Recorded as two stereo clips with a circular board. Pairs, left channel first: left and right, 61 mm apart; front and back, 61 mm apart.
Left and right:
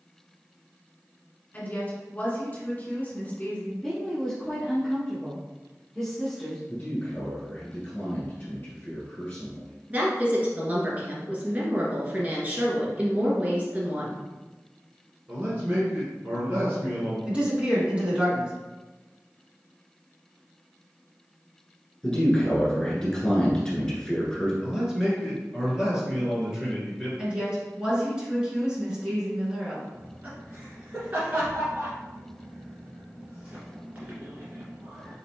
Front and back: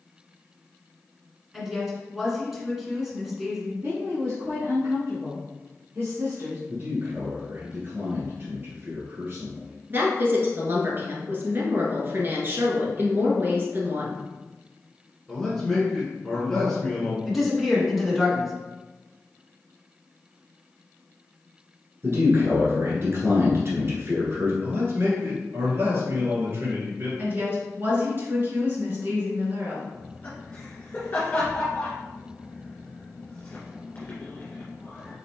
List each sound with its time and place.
1.5 s a woman speaking: 95° left, 1.6 m
3.8 s a woman speaking: 170° left, 1.7 m
6.7 s a man speaking: 155° left, 1.7 m
9.9 s a woman speaking: 145° right, 1.6 m
15.3 s a man speaking: 75° right, 1.8 m
17.2 s a man speaking: 95° right, 1.4 m
22.0 s a man speaking: 165° left, 1.5 m
24.6 s a man speaking: 165° right, 2.0 m
27.2 s a woman speaking: 155° right, 1.8 m
29.9 s laughter: 50° right, 2 m